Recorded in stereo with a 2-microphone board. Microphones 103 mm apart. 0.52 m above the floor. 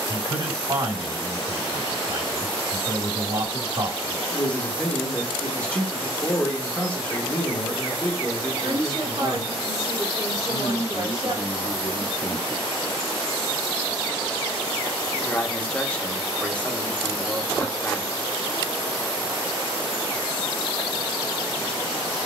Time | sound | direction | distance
0.1 | a man speaking | 55° right (ahead or behind) | 3.5 m
4.3 | a man speaking | 15° left (ahead or behind) | 1.3 m
8.6 | a woman speaking | 45° right (ahead or behind) | 1.7 m
10.3 | a man speaking | 50° left (ahead or behind) | 1.0 m
15.2 | a man speaking | 15° left (ahead or behind) | 1.1 m